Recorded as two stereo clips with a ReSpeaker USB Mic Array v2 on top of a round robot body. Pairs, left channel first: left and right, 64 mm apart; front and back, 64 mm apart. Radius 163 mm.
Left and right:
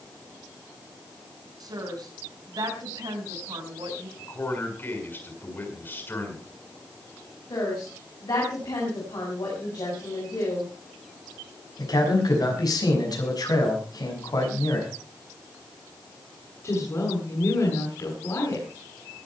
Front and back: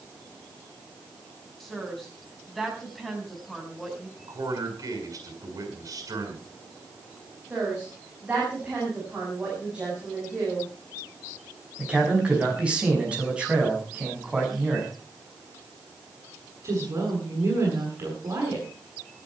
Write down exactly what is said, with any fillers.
Sirs, that depends upon what you... The coroner gazed at the witness sternly. Sirs, that depends upon what you gentlemen do. The cavern could not be seen until a trail came quite near it. 'Tis well you knew enough to apply it.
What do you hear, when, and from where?
1.6 s a woman speaking: 90° right, 5.5 m
4.2 s a man speaking: 145° left, 6.5 m
7.5 s a woman speaking: 105° left, 7.5 m
11.8 s a man speaking: 105° left, 6.5 m
16.6 s a woman speaking: 135° left, 8.5 m